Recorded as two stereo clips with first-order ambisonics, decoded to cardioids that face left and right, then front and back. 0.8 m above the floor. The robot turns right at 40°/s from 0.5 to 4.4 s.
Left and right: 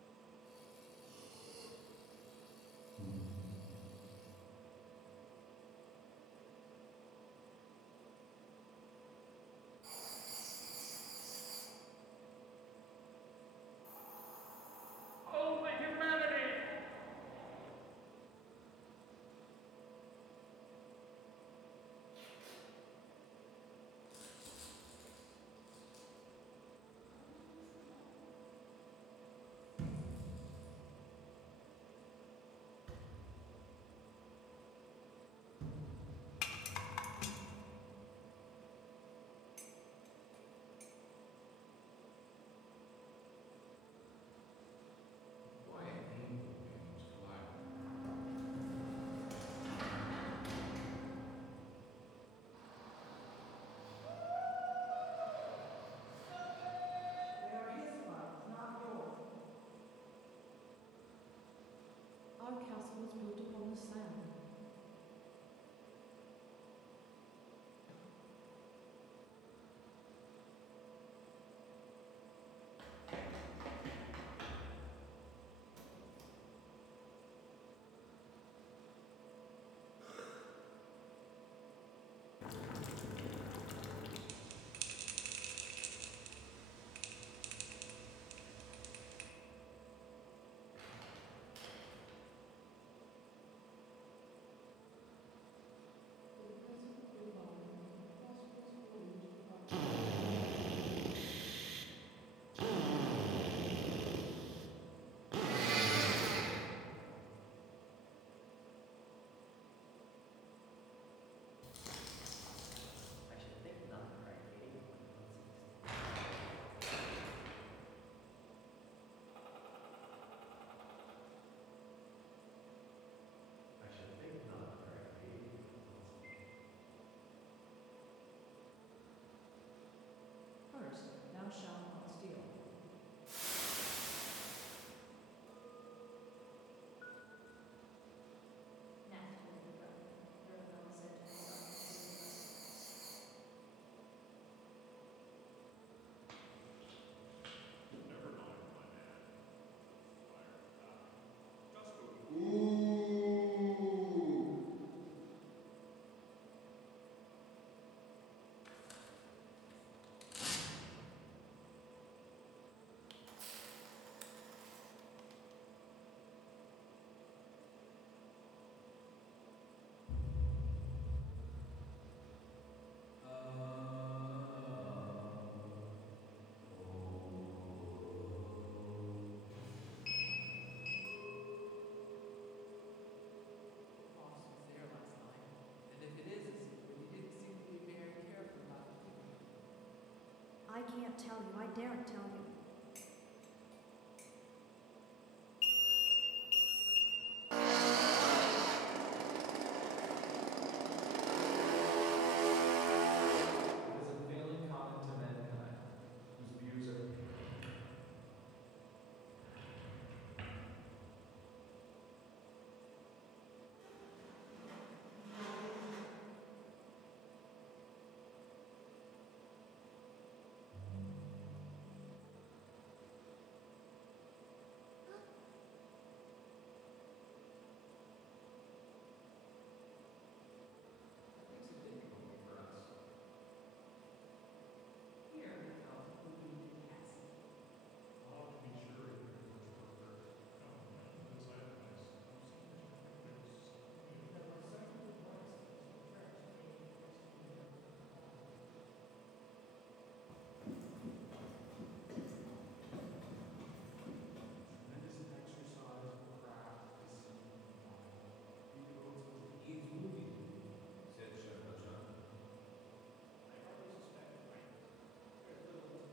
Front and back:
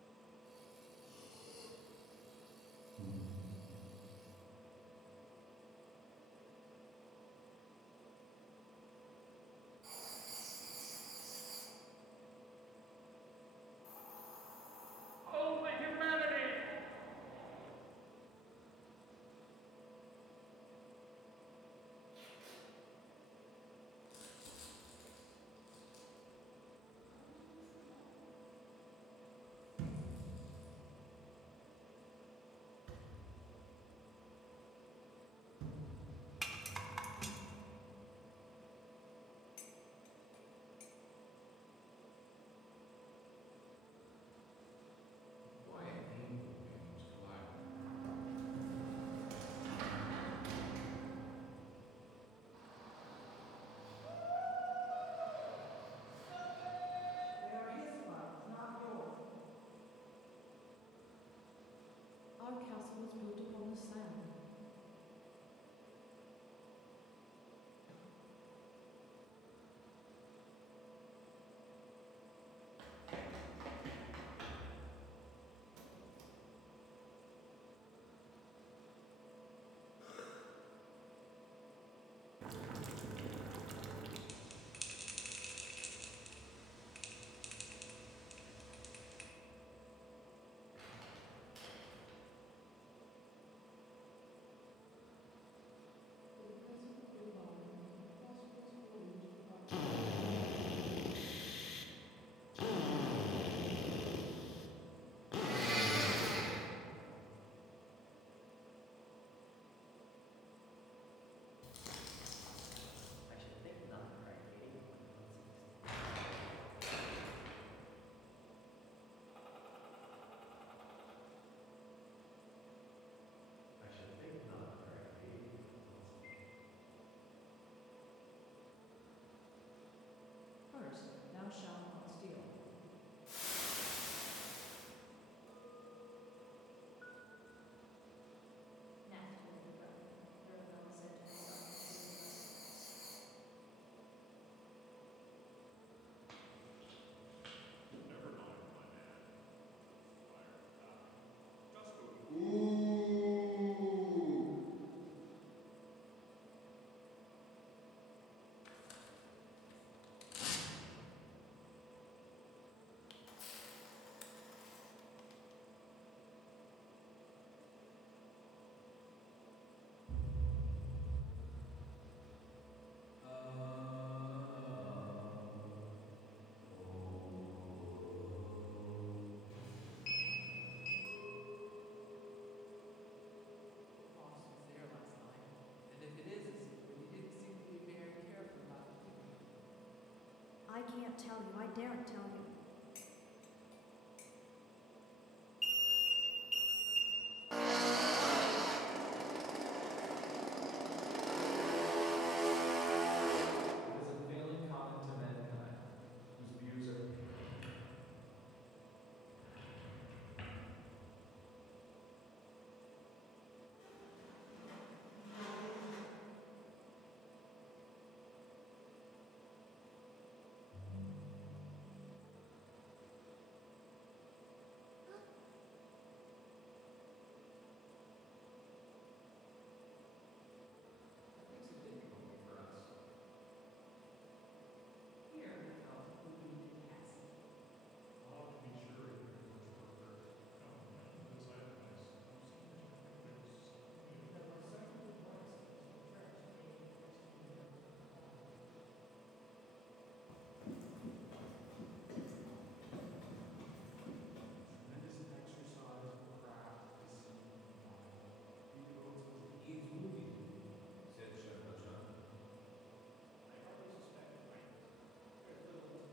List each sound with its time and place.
1.0 s breathing: 70° right, 1.3 m; by 1.8 s 40° right, 1.3 m
3.0 s breathing: 150° right, 1.7 m; by 3.2 s 140° right, 1.7 m
9.8 s writing: 120° right, 1.3 m
13.8 s a hiss: 20° left, 2 m
15.3 s a shout: 135° right, 1.2 m
22.1 s tape being pulled: 110° right, 3 m
24.1 s crumpling: 30° left, 2.5 m
29.8 s a thud: 145° right, 1.8 m
36.4 s a rattle: 100° left, 0.5 m
39.6 s cutlery clinking: 10° right, 0.6 m
45.4 s a man speaking: 35° left, 2.5 m
47.5 s a sliding door: 175° right, 0.8 m
52.5 s a shout: 115° right, 3 m
57.4 s a woman speaking: 40° right, 2 m
62.4 s a woman speaking: 40° right, 1.1 m
67.9 s a snare drum: 60° left, 1.4 m
72.8 s running footsteps: 155° right, 1.7 m; by 74.7 s 105° right, 3.5 m
75.8 s a squeak: 145° right, 1.6 m
80.0 s a cough: 25° right, 0.6 m
82.4 s boiling: 125° left, 0.6 m
84.3 s a bell: 85° right, 0.7 m
90.8 s crumpling: 95° right, 2 m
96.4 s a woman speaking: 65° right, 2.5 m
99.7 s a drill: 45° right, 0.7 m
105.3 s a blender: 95° right, 1.0 m
111.6 s crumpling: 35° left, 1.3 m
113.3 s a man speaking: 25° left, 1.4 m
115.8 s crumpling: 45° right, 2.5 m
119.3 s a gunshot: 90° right, 0.8 m
123.8 s a man speaking: 55° right, 2.5 m
126.2 s a microwave: 5° left, 0.8 m
130.7 s a woman speaking: 10° right, 0.8 m
133.3 s frying: 30° right, 1.9 m
135.5 s a clink: 135° right, 1.9 m
137.0 s a piano: 85° left, 0.9 m
139.0 s a woman speaking: 35° left, 1.8 m
141.2 s writing: 35° right, 2.5 m
146.3 s footsteps: 95° right, 1.7 m
148.1 s a man speaking: 135° right, 1.6 m
152.3 s a shout: 80° right, 3 m
158.7 s tearing paper: 15° left, 0.9 m
163.1 s a camera shutter: 45° right, 0.7 m
170.1 s a thud: 115° left, 1.4 m
173.2 s singing: 35° left, 0.9 m
179.5 s a sliding door: 25° left, 2.5 m
181.1 s a clink: 10° left, 1.6 m
184.0 s a woman speaking: 70° left, 1.2 m
190.7 s a woman speaking: 15° right, 0.7 m
192.9 s cutlery clinking: 5° left, 0.7 m
195.6 s an alarm: 90° left, 1.0 m
197.5 s a drill: 100° right, 0.6 m
203.8 s a man speaking: 45° right, 2.5 m
207.1 s a drawer: 65° right, 1.7 m
213.8 s a squeak: 25° right, 3 m
220.7 s a ringtone: 30° right, 1.7 m
225.1 s a gasp: 125° right, 0.5 m
231.3 s a man speaking: 95° left, 1.9 m
235.3 s a woman speaking: 55° left, 2.5 m
238.2 s a man speaking: 65° left, 1.4 m
244.3 s a man speaking: 60° left, 2.5 m
250.3 s running footsteps: 15° right, 2.5 m; by 254.5 s 25° left, 5.5 m
254.6 s a man speaking: 135° right, 1.8 m
259.6 s a man speaking: 50° left, 3 m
263.4 s a man speaking: 125° right, 2.5 m